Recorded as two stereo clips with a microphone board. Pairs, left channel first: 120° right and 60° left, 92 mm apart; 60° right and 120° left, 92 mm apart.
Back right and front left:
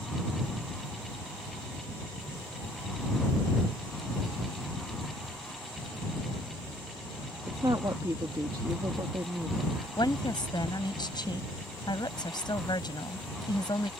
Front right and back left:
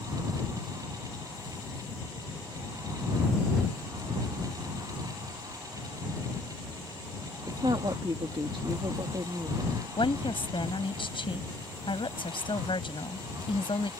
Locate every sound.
7.5 s a woman speaking: 95° left
10.0 s a woman speaking: 85° right